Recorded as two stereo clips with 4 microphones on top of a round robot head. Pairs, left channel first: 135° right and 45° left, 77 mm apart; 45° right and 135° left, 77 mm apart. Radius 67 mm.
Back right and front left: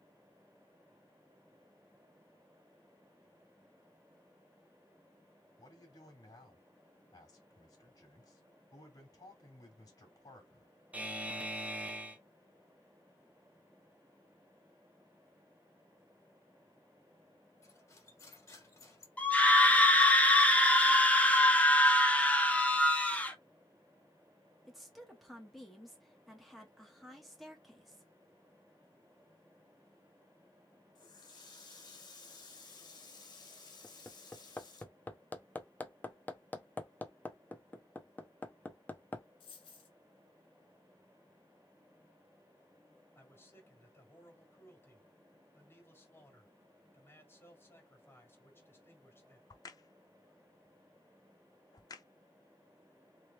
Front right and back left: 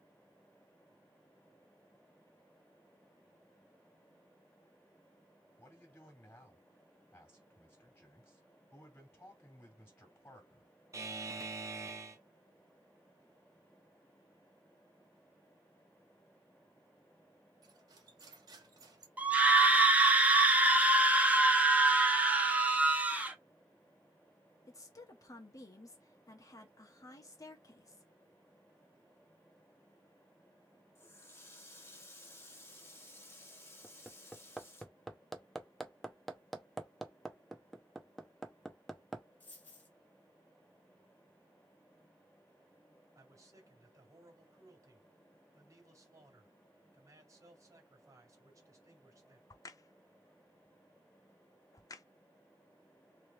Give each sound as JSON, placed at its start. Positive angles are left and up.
{"t": 5.6, "sound": "a man speaking", "azimuth_deg": -110, "distance_m": 2.0}
{"t": 10.9, "sound": "a buzzer", "azimuth_deg": 110, "distance_m": 1.0}
{"t": 17.6, "sound": "cutlery clinking", "azimuth_deg": 175, "distance_m": 1.3}
{"t": 19.2, "sound": "a scream", "azimuth_deg": 180, "distance_m": 1.2}
{"t": 24.6, "sound": "a woman speaking", "azimuth_deg": -45, "distance_m": 1.0}
{"t": 30.9, "sound": "a running tap", "azimuth_deg": -105, "distance_m": 1.8}
{"t": 33.8, "sound": "hammering", "azimuth_deg": -130, "distance_m": 0.9}
{"t": 39.4, "sound": "a dropped coin", "azimuth_deg": -115, "distance_m": 1.3}
{"t": 43.1, "sound": "a man speaking", "azimuth_deg": 175, "distance_m": 2.0}
{"t": 49.5, "sound": "a crack", "azimuth_deg": -90, "distance_m": 0.5}